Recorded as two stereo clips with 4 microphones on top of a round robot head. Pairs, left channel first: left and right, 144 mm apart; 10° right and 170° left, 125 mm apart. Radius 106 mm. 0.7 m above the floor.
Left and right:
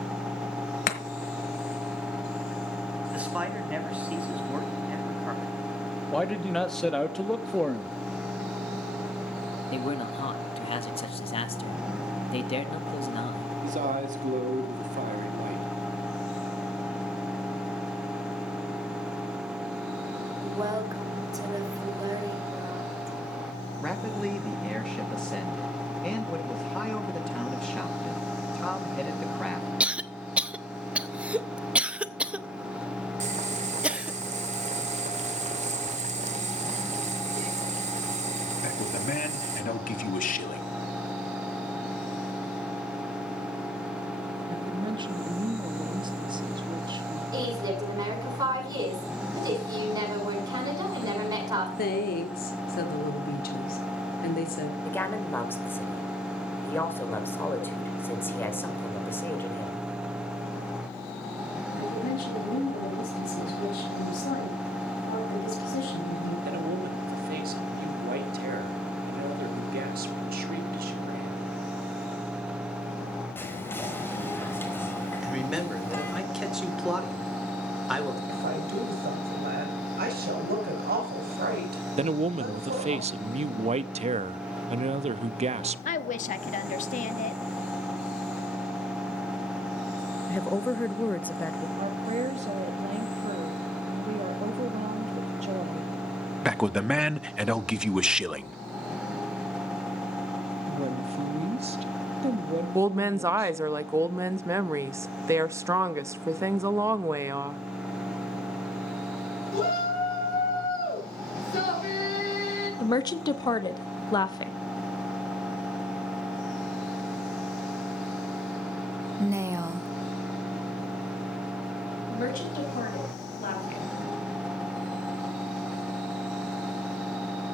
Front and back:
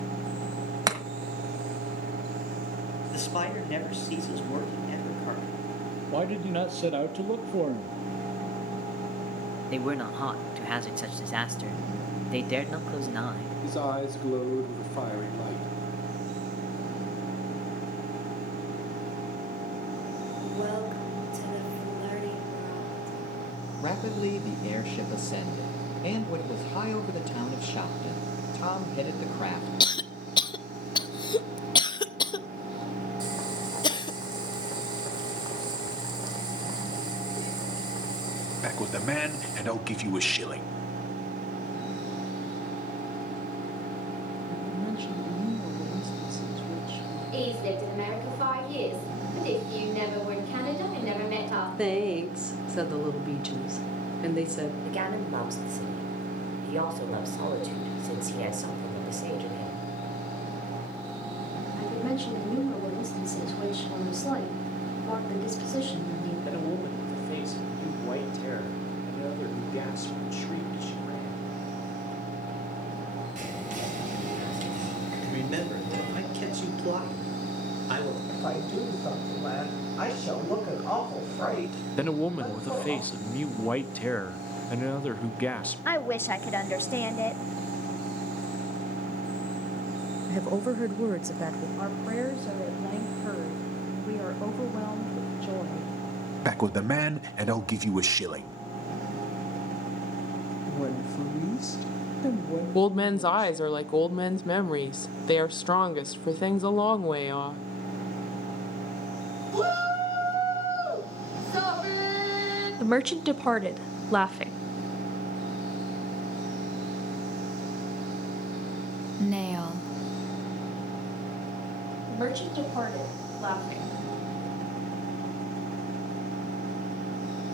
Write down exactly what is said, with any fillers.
The spider never ceases working at her carpet. Why did you not set out to look for him? They were not hot to hazard such disaster. They dared not close an eye. His eyes glowed with a fiery light. Welcome to the floating world. Rapidly, the airship ascended, and when it was high over the town of Shopton, Tom headed the craft. Back with the man, and I'll give you a shilling. He's lived in America five years. And if you never were in Canada and never met us. Thanks, said the little Beaches. And they said, The Ganon loves the city. He also loves solitude, since he has something of the sage in him. And you mentioned innumerable instances which, in the slight, mark the disposition of the and a woman with the face of new white terror, and another who gasped and shrieked as she ran. Remember that if I catch you plotting, I will. If I do something, lad, I shall look an awful fright. Then a woman with a face of mute white terror, and another who gasped. I wish I could understand it. I have overheard words of that. Our prayers are at length heard. We are overwhelmed with joy. Back with the man, and I'll give you a shilling. One for least. Old men's eyes are like old men's memories. They are strongest for things a long way off. The merchant departed, laughing. Nail. The merchant departed, laughing.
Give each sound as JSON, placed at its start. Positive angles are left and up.
{"t": 0.9, "sound": "chopping", "azimuth_deg": 110, "distance_m": 1.5}
{"t": 3.1, "sound": "a man speaking", "azimuth_deg": -10, "distance_m": 1.8}
{"t": 6.1, "sound": "a man speaking", "azimuth_deg": 175, "distance_m": 0.9}
{"t": 9.7, "sound": "a man speaking", "azimuth_deg": 95, "distance_m": 1.4}
{"t": 13.6, "sound": "a man speaking", "azimuth_deg": -65, "distance_m": 1.8}
{"t": 20.4, "sound": "a woman speaking", "azimuth_deg": -155, "distance_m": 3.5}
{"t": 23.8, "sound": "a man speaking", "azimuth_deg": 5, "distance_m": 1.1}
{"t": 29.8, "sound": "a cough", "azimuth_deg": -15, "distance_m": 0.7}
{"t": 33.2, "sound": "boiling", "azimuth_deg": -125, "distance_m": 1.9}
{"t": 38.6, "sound": "a man speaking", "azimuth_deg": 80, "distance_m": 1.8}
{"t": 44.5, "sound": "a woman speaking", "azimuth_deg": -140, "distance_m": 1.4}
{"t": 47.3, "sound": "a woman speaking", "azimuth_deg": -155, "distance_m": 7.5}
{"t": 51.8, "sound": "a woman speaking", "azimuth_deg": 90, "distance_m": 1.7}
{"t": 54.9, "sound": "a woman speaking", "azimuth_deg": 165, "distance_m": 3.0}
{"t": 61.8, "sound": "a woman speaking", "azimuth_deg": 70, "distance_m": 6.0}
{"t": 66.5, "sound": "a man speaking", "azimuth_deg": -80, "distance_m": 2.5}
{"t": 73.3, "sound": "whispering", "azimuth_deg": 165, "distance_m": 4.5}
{"t": 75.2, "sound": "a man speaking", "azimuth_deg": -175, "distance_m": 3.5}
{"t": 78.3, "sound": "a woman speaking", "azimuth_deg": -95, "distance_m": 5.5}
{"t": 82.0, "sound": "a man speaking", "azimuth_deg": -85, "distance_m": 0.6}
{"t": 85.8, "sound": "a woman speaking", "azimuth_deg": 60, "distance_m": 0.9}
{"t": 90.3, "sound": "a woman speaking", "azimuth_deg": 150, "distance_m": 0.5}
{"t": 91.8, "sound": "a woman speaking", "azimuth_deg": -115, "distance_m": 1.1}
{"t": 96.4, "sound": "a man speaking", "azimuth_deg": -170, "distance_m": 0.6}
{"t": 100.7, "sound": "a woman speaking", "azimuth_deg": -65, "distance_m": 1.4}
{"t": 102.8, "sound": "a woman speaking", "azimuth_deg": -30, "distance_m": 0.5}
{"t": 109.5, "sound": "a shout", "azimuth_deg": 105, "distance_m": 7.5}
{"t": 112.8, "sound": "a woman speaking", "azimuth_deg": 90, "distance_m": 0.7}
{"t": 119.2, "sound": "a woman speaking", "azimuth_deg": -125, "distance_m": 0.7}
{"t": 122.1, "sound": "a woman speaking", "azimuth_deg": 115, "distance_m": 5.5}